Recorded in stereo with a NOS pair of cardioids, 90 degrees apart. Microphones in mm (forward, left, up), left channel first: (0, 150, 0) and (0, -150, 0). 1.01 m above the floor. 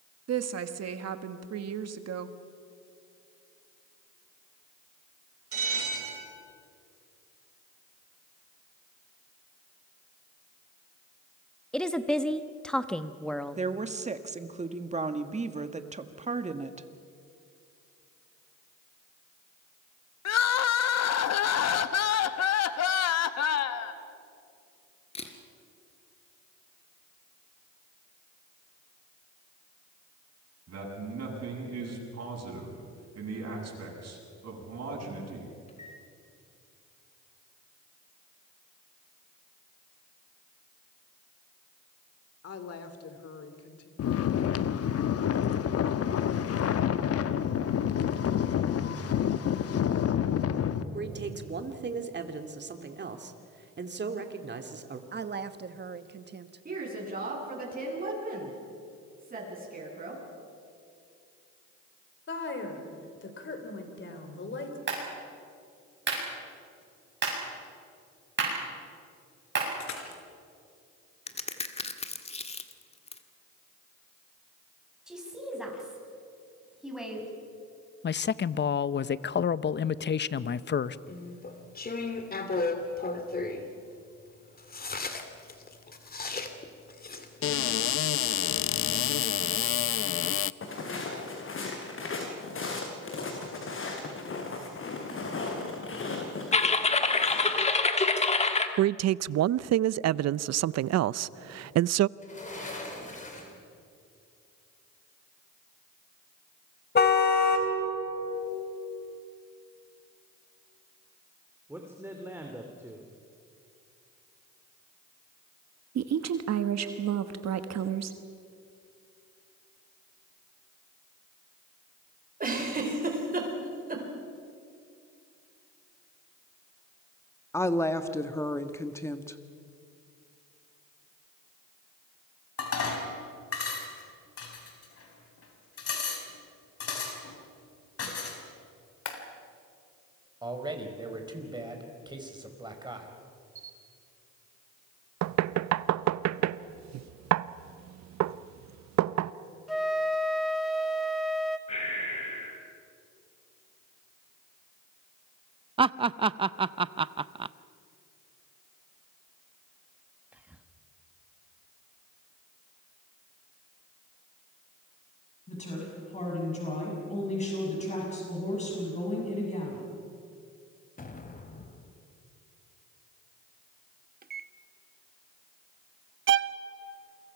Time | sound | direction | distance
0.3 | a woman speaking | 60° right | 1.7 m
5.5 | a bell | 50° right | 6.5 m
11.7 | a woman speaking | 5° left | 1.1 m
13.6 | a woman speaking | 25° right | 1.7 m
20.2 | crying | 60° left | 1.1 m
25.1 | a camera shutter | 20° left | 3 m
30.7 | a man speaking | 55° right | 8.5 m
35.7 | a microwave | 20° left | 4 m
42.4 | a woman speaking | 50° left | 3 m
44.0 | snoring | 55° left | 0.9 m
50.9 | a man speaking | 35° right | 2.5 m
55.1 | a woman speaking | 35° right | 1.3 m
56.6 | a woman speaking | 30° right | 9.5 m
62.3 | a woman speaking | 40° left | 5 m
64.9 | a clap | 40° right | 7.5 m
69.8 | crushing | 65° left | 4.5 m
71.3 | a crack | 20° left | 1.8 m
75.1 | a woman speaking | straight ahead | 7 m
78.0 | a man speaking | 40° left | 0.8 m
81.1 | chewing | 30° left | 2.5 m
87.4 | a cupboard door | 45° left | 0.6 m
90.6 | footsteps | 45° left | 5 m
96.5 | typing on a keyboard | 20° left | 1.7 m
98.8 | a man speaking | 60° right | 0.5 m
102.2 | a sliding door | 25° left | 5 m
107.0 | a car horn | 35° left | 3 m
111.7 | a man speaking | 5° right | 2.5 m
116.0 | a woman speaking | 60° right | 1.3 m
122.4 | a giggle | 30° right | 4.5 m
127.5 | a woman speaking | 10° left | 1.5 m
132.6 | dishes clattering | 50° left | 4.5 m
139.1 | a clap | 65° left | 3 m
140.4 | a man speaking | 15° right | 4.5 m
143.6 | a camera shutter | 25° right | 2.5 m
145.2 | knocking | 65° right | 0.6 m
149.7 | a flute | straight ahead | 1.6 m
151.7 | breathing | 20° left | 6.5 m
155.8 | laughter | 20° right | 0.5 m
160.3 | whispering | 5° right | 1.6 m
165.5 | a woman speaking | 25° left | 7.5 m
171.0 | an explosion | 30° left | 2.5 m
174.2 | a microwave | 30° right | 1.2 m
176.3 | a violin | 45° right | 0.9 m